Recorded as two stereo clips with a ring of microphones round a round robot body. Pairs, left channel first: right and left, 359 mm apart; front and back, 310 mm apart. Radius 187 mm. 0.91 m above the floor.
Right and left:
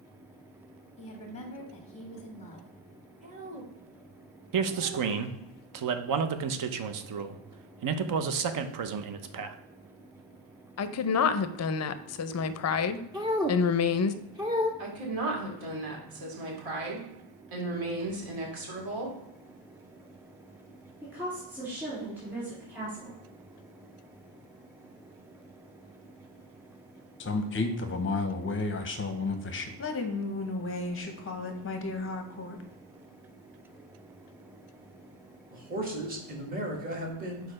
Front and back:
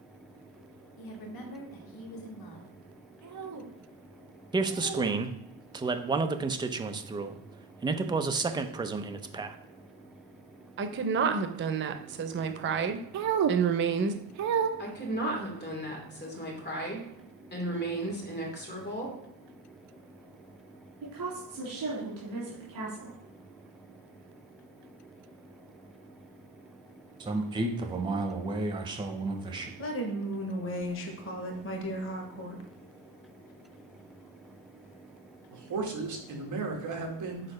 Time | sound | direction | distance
1.0 | a woman speaking | 20° right | 1.6 m
3.2 | a woman speaking | 155° left | 1.6 m
4.5 | a man speaking | 105° left | 0.7 m
10.8 | a woman speaking | 130° right | 0.5 m
13.1 | a woman speaking | 165° left | 0.6 m
14.8 | a woman speaking | 60° left | 2.5 m
21.0 | a woman speaking | 175° left | 2.5 m
27.2 | a man speaking | 115° right | 0.8 m
29.8 | a woman speaking | 40° right | 0.9 m
35.5 | a man speaking | 155° left | 1.6 m